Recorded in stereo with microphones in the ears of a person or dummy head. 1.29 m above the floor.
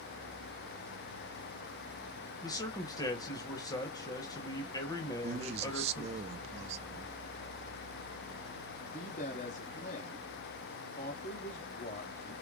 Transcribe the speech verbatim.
The circumstances were such as to leave every man in utter peace. Be that as it may, Arthur was brought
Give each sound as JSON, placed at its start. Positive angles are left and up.
{"t": 2.4, "sound": "a man speaking", "side_deg": 15, "distance_m": 0.9}
{"t": 5.2, "sound": "a man speaking", "side_deg": -30, "distance_m": 0.7}
{"t": 8.9, "sound": "a man speaking", "side_deg": 30, "distance_m": 0.7}